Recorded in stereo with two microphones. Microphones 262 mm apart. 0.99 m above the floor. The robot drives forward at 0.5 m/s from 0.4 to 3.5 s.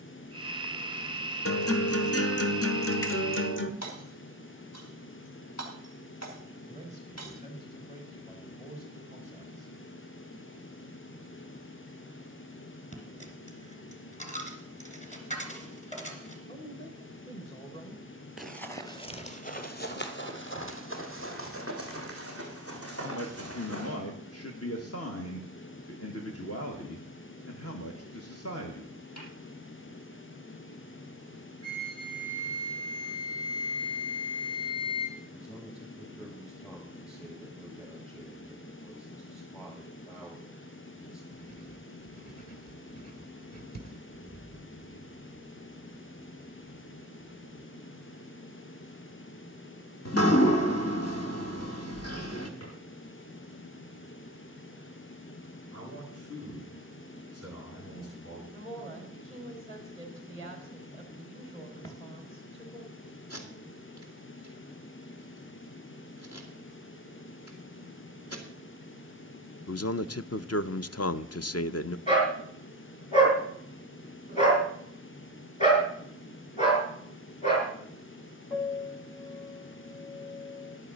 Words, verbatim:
Zelensky attempts to break it by divorce of the Cossacks. What do you think? Think it's all right? How much human life should be assigned to individuality and how much to society? It's on the tip of the German's tongue to say that he'll get our children if the poisons are spotted and found in this country. I want food, said I, almost bluntly. Moran, keenly sensitive to the absence of the usual response, took a It was on the tip of Durham's tongue to say that no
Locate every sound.
1.4 s a guitar: 55° left (ahead or behind), 1.0 m; by 3.7 s 45° left (ahead or behind), 1.2 m
3.8 s hammering: 75° left (ahead or behind), 4 m
6.7 s a man speaking: 35° left (ahead or behind), 5 m
12.9 s a dropped coin: 25° left (ahead or behind), 3 m
16.5 s a man speaking: 25° left (ahead or behind), 1.4 m
18.4 s running footsteps: centre (ahead or behind), 1.2 m; by 24.0 s 65° left (ahead or behind), 4.5 m
23.0 s a man speaking: 65° left (ahead or behind), 1.4 m
29.2 s a snare drum: 75° left (ahead or behind), 4.5 m
31.6 s a flute: 75° left (ahead or behind), 6 m
35.3 s a man speaking: 10° left (ahead or behind), 7.5 m
41.3 s writing: 35° left (ahead or behind), 2 m
44.1 s an explosion: 25° left (ahead or behind), 8.5 m
50.0 s dripping: 65° left (ahead or behind), 1.7 m
52.6 s a drawer: 75° left (ahead or behind), 7 m
55.7 s a man speaking: 55° left (ahead or behind), 9.5 m
58.5 s a woman speaking: 25° left (ahead or behind), 4.5 m
61.8 s footsteps: 15° left (ahead or behind), 1.0 m
63.3 s tape being pulled: 65° left (ahead or behind), 2.5 m
69.7 s a man speaking: 65° left (ahead or behind), 0.5 m
72.1 s a dog barking: 25° left (ahead or behind), 6 m
78.5 s a piano: centre (ahead or behind), 1.9 m